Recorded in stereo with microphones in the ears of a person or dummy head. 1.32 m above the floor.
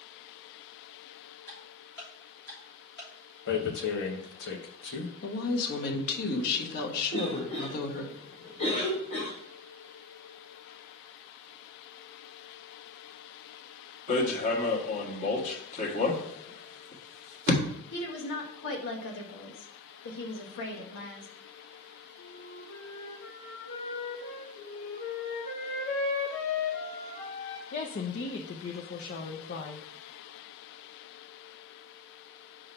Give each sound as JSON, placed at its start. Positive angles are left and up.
{"t": 1.5, "sound": "ticking", "side_deg": 20, "distance_m": 3.5}
{"t": 3.5, "sound": "tearing paper", "side_deg": 65, "distance_m": 1.0}
{"t": 5.2, "sound": "a woman speaking", "side_deg": 60, "distance_m": 1.4}
{"t": 7.1, "sound": "a cough", "side_deg": 35, "distance_m": 1.4}
{"t": 14.1, "sound": "hammering", "side_deg": 45, "distance_m": 1.4}
{"t": 17.9, "sound": "a woman speaking", "side_deg": 65, "distance_m": 1.3}
{"t": 22.2, "sound": "a flute", "side_deg": 60, "distance_m": 1.0}
{"t": 24.6, "sound": "a flute", "side_deg": 40, "distance_m": 1.7}
{"t": 27.7, "sound": "a woman speaking", "side_deg": 50, "distance_m": 0.7}